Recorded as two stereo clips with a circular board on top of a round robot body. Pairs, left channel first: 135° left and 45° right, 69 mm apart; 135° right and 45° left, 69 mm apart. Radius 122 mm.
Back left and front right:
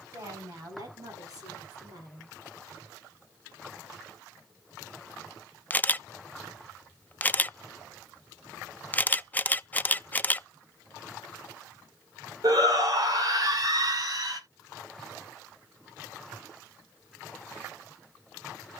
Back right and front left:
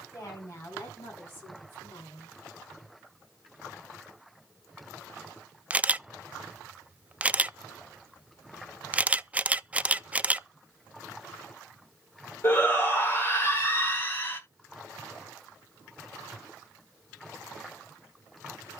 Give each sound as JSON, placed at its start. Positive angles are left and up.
{"t": 0.1, "sound": "a woman speaking", "azimuth_deg": -90, "distance_m": 6.0}
{"t": 5.7, "sound": "a camera shutter", "azimuth_deg": 95, "distance_m": 0.6}
{"t": 12.4, "sound": "a shout", "azimuth_deg": -80, "distance_m": 4.0}